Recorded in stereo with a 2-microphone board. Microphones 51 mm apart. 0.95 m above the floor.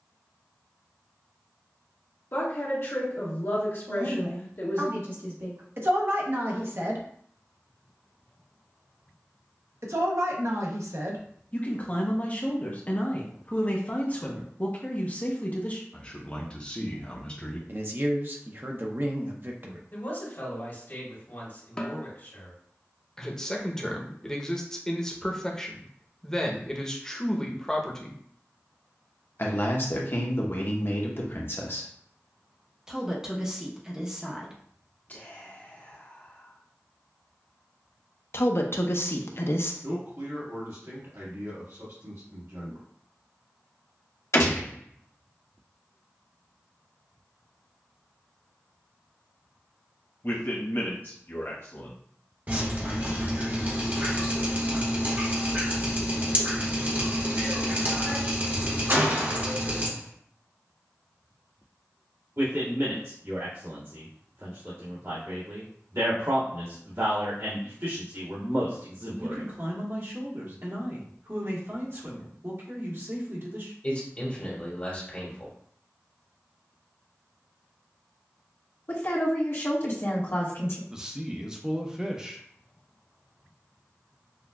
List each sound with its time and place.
2.3 s a woman speaking: 55° left (ahead or behind), 1.6 m
3.9 s a woman speaking: 65° right (ahead or behind), 1.6 m
5.8 s a woman speaking: 50° right (ahead or behind), 0.8 m
9.8 s a woman speaking: 75° right (ahead or behind), 0.7 m
11.5 s a man speaking: 30° left (ahead or behind), 0.7 m
15.9 s a man speaking: 25° left (ahead or behind), 0.7 m
17.7 s a man speaking: 45° right (ahead or behind), 0.6 m
19.9 s a man speaking: 50° left (ahead or behind), 2 m
21.8 s a snare drum: 20° left (ahead or behind), 0.5 m
23.2 s a man speaking: 10° left (ahead or behind), 0.7 m
29.4 s a man speaking: 50° left (ahead or behind), 0.8 m
32.9 s a woman speaking: 10° right (ahead or behind), 0.8 m
35.1 s whispering: 35° left (ahead or behind), 1.2 m
38.3 s a woman speaking: 55° left (ahead or behind), 0.5 m
39.8 s a man speaking: 85° right, 1.6 m
44.3 s a gunshot: 75° left (ahead or behind), 1.1 m
50.2 s a man speaking: 45° left (ahead or behind), 1.1 m
52.5 s dripping: 40° right (ahead or behind), 1.2 m
58.9 s a gunshot: 60° right (ahead or behind), 1.7 m
62.4 s a man speaking: 80° right, 2.0 m
69.2 s a man speaking: 60° right (ahead or behind), 1.3 m
73.8 s a man speaking: 30° left (ahead or behind), 1.4 m
78.9 s a woman speaking: 55° left (ahead or behind), 1.4 m
80.9 s a man speaking: 15° right (ahead or behind), 0.6 m